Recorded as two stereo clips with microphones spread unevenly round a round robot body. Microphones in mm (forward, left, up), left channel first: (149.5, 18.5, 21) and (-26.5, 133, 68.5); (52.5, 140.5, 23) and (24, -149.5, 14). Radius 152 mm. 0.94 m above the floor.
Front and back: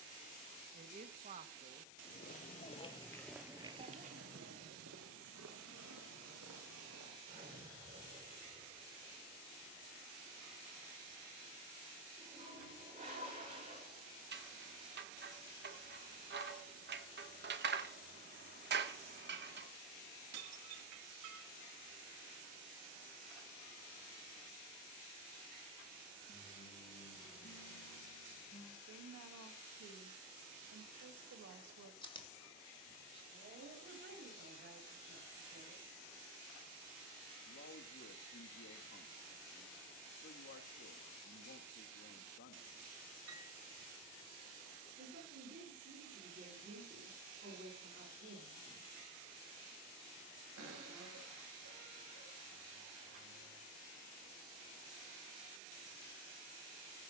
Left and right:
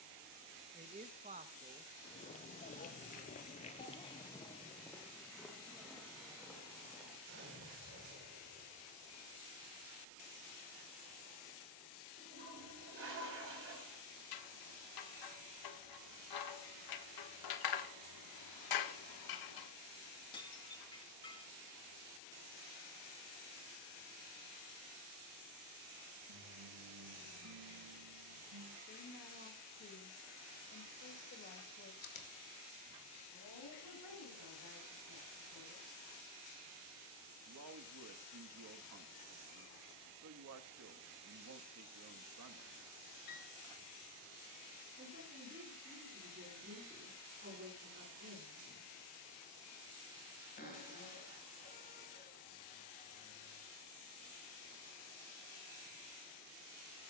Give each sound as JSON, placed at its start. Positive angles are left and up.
{"t": 0.7, "sound": "a man speaking", "azimuth_deg": -155, "distance_m": 0.7}
{"t": 2.0, "sound": "footsteps", "azimuth_deg": 20, "distance_m": 1.8}
{"t": 7.3, "sound": "an explosion", "azimuth_deg": -150, "distance_m": 3.0}
{"t": 12.2, "sound": "a toilet flushing", "azimuth_deg": -145, "distance_m": 9.0}
{"t": 14.3, "sound": "scissors", "azimuth_deg": 110, "distance_m": 1.3}
{"t": 20.3, "sound": "dishes clattering", "azimuth_deg": 160, "distance_m": 1.6}
{"t": 26.3, "sound": "a guitar", "azimuth_deg": -85, "distance_m": 2.5}
{"t": 28.9, "sound": "a woman speaking", "azimuth_deg": 140, "distance_m": 2.0}
{"t": 32.0, "sound": "chewing", "azimuth_deg": 30, "distance_m": 2.5}
{"t": 33.3, "sound": "a woman speaking", "azimuth_deg": 110, "distance_m": 7.5}
{"t": 37.5, "sound": "a man speaking", "azimuth_deg": -65, "distance_m": 1.3}
{"t": 43.3, "sound": "a piano", "azimuth_deg": 145, "distance_m": 3.5}
{"t": 45.0, "sound": "a woman speaking", "azimuth_deg": -160, "distance_m": 8.5}
{"t": 50.6, "sound": "a cupboard door", "azimuth_deg": 145, "distance_m": 4.5}